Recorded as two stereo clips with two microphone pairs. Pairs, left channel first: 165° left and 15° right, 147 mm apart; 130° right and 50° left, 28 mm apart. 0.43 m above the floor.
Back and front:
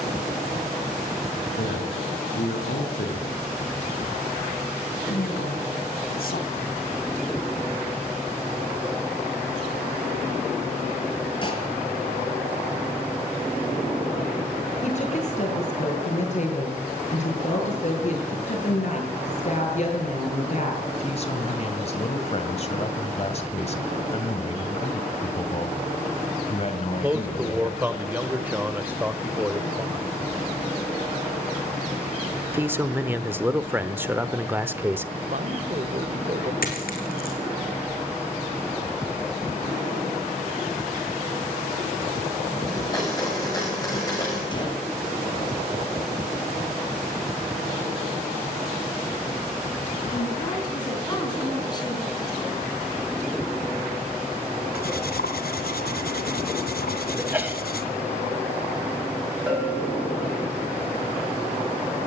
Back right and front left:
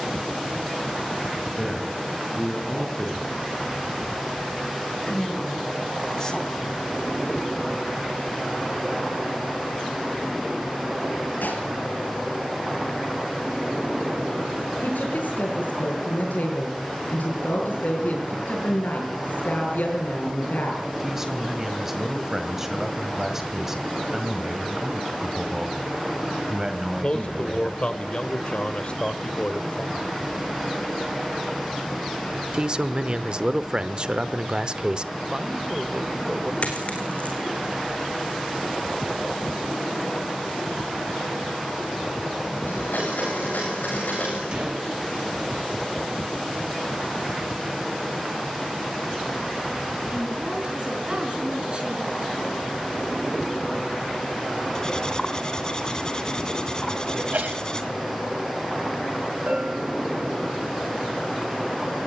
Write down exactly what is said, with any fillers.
Jason Mooney and his little friends showed up in a glass case and then waited in line for People Vault. You had no idea. Closed the door, found the younger John, a stocky boy with a Jason Mooney and his little friends showed up in a glass case.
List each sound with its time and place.
1.6 s a man speaking: 160° left, 5 m
5.0 s a woman speaking: 165° left, 3 m
11.4 s dishes clattering: 140° right, 5 m
14.8 s a woman speaking: 155° right, 8 m
21.0 s a man speaking: 120° left, 2 m
26.9 s a man speaking: 90° right, 1.1 m
32.5 s a man speaking: 50° left, 0.8 m
35.3 s a man speaking: 15° right, 1.6 m
36.6 s a dropped coin: 175° right, 3.5 m
42.7 s a blender: 130° right, 10 m
44.5 s a gunshot: 105° left, 4.5 m
50.1 s a woman speaking: 100° left, 6 m
54.8 s cutlery clinking: 165° left, 2.5 m
57.2 s a sneeze: 60° left, 3 m
59.5 s a bell: 70° left, 8 m